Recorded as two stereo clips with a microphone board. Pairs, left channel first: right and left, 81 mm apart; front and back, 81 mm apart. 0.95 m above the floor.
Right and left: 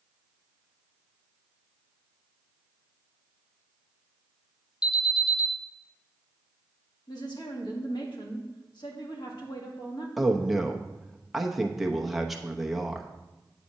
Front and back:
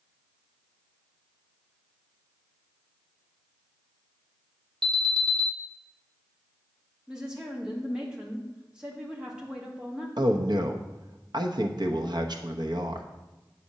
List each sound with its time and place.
4.8 s an alarm: 80° right, 0.9 m
7.1 s a woman speaking: 100° right, 1.9 m
10.2 s a man speaking: 175° left, 0.9 m